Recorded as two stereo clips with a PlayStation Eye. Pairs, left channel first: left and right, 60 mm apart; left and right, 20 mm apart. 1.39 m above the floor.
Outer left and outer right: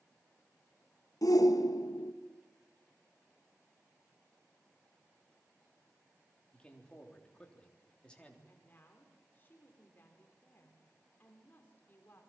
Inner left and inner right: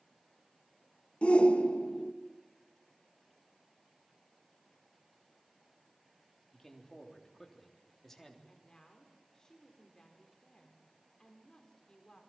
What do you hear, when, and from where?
1.2 s a shout: 80° left, 1.2 m
6.5 s a man speaking: 15° left (ahead or behind), 3.5 m
8.5 s a woman speaking: 35° left (ahead or behind), 3.5 m